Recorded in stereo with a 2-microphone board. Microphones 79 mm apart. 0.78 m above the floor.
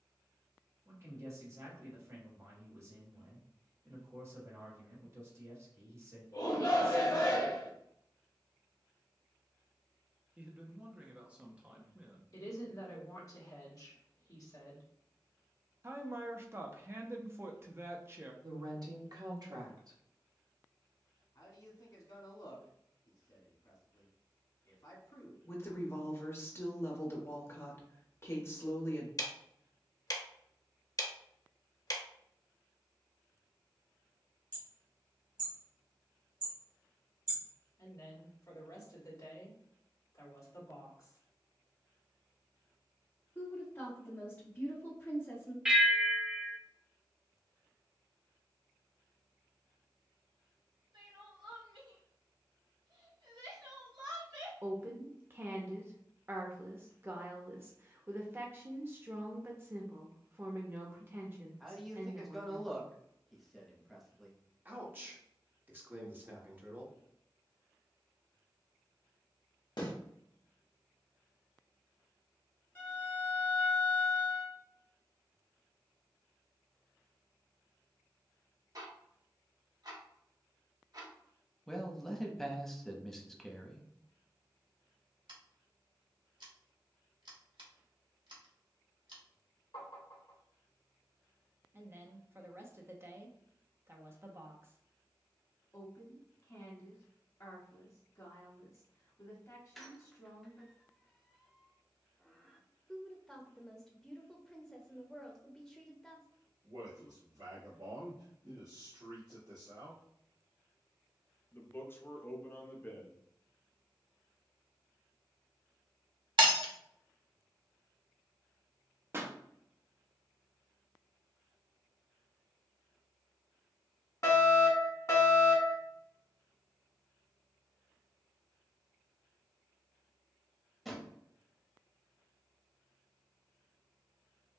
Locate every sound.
0.8 s a man speaking: 35° right (ahead or behind), 1.4 m
6.3 s a shout: 50° left (ahead or behind), 1.5 m
10.4 s a man speaking: 15° right (ahead or behind), 0.7 m
12.3 s a woman speaking: 45° left (ahead or behind), 1.6 m
15.8 s a man speaking: 30° right (ahead or behind), 0.6 m
18.4 s a woman speaking: 55° right (ahead or behind), 1.2 m
21.4 s a man speaking: 50° left (ahead or behind), 1.4 m
25.4 s a woman speaking: 30° left (ahead or behind), 1.0 m
29.2 s ticking: 50° left (ahead or behind), 0.6 m
34.5 s hammering: 55° right (ahead or behind), 1.4 m
37.8 s a woman speaking: 45° left (ahead or behind), 1.7 m
43.4 s a woman speaking: 25° left (ahead or behind), 1.3 m
45.6 s a bell: 10° right (ahead or behind), 0.5 m
50.9 s crying: 85° right, 1.9 m
54.6 s a woman speaking: 30° right (ahead or behind), 0.6 m
61.6 s a man speaking: centre (ahead or behind), 0.8 m
64.7 s a man speaking: 25° right (ahead or behind), 0.9 m
69.8 s a snare drum: 70° left (ahead or behind), 1.4 m
72.8 s a violin: 30° left (ahead or behind), 1.7 m
78.8 s ticking: 55° right (ahead or behind), 0.8 m
81.7 s a man speaking: 5° left (ahead or behind), 0.7 m
85.3 s scissors: 85° right, 1.1 m
89.7 s tapping: 55° left (ahead or behind), 1.7 m
91.7 s a woman speaking: 30° right (ahead or behind), 0.7 m
95.7 s a woman speaking: 35° left (ahead or behind), 1.5 m
99.8 s a squeak: centre (ahead or behind), 0.6 m
102.9 s a woman speaking: centre (ahead or behind), 0.6 m
106.6 s a man speaking: 75° right (ahead or behind), 1.8 m
111.5 s a man speaking: 30° left (ahead or behind), 0.7 m
116.4 s breaking glass: 80° right, 0.8 m
119.1 s a pop: 30° right (ahead or behind), 0.5 m
124.2 s a fire alarm: 40° left (ahead or behind), 1.7 m
130.8 s a drawer: centre (ahead or behind), 0.8 m